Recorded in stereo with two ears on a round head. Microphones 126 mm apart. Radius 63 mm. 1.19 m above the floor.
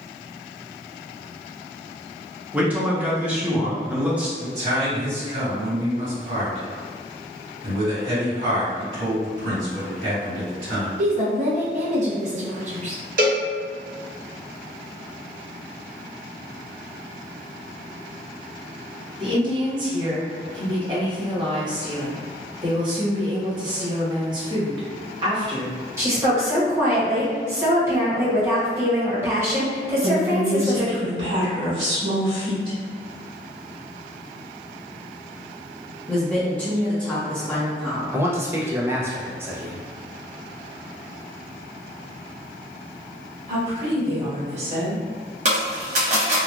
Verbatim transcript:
Wait till I've got this shoe on, and let's... The time has come when we must part. And with a heavy heart, he told the prince what had happened at the time. He's a living image of Mister Rogers. The Indians here can beat anything alive stealing. They will soon be able to steal a man's food. After. She spoke so quietly, so apparently without feeling or passion, that Sir Francis was a the patter of small feet. Was bitten too near the top of the spinal column. I want to speak to your master, said he. How pretty they are, they said.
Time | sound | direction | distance
2.5 | a man speaking | 10° right (ahead or behind) | 0.7 m
4.4 | a man speaking | 55° right (ahead or behind) | 1.9 m
11.0 | a woman speaking | 55° right (ahead or behind) | 1.0 m
13.2 | a cowbell | 65° right (ahead or behind) | 0.6 m
19.2 | a woman speaking | 35° right (ahead or behind) | 1.2 m
26.0 | a woman speaking | 20° right (ahead or behind) | 1.1 m
30.0 | a woman speaking | 60° right (ahead or behind) | 1.4 m
36.1 | a woman speaking | 10° left (ahead or behind) | 0.8 m
38.1 | a man speaking | 20° right (ahead or behind) | 0.6 m
43.5 | a woman speaking | 45° right (ahead or behind) | 1.2 m
45.5 | a dropped coin | 55° right (ahead or behind) | 1.1 m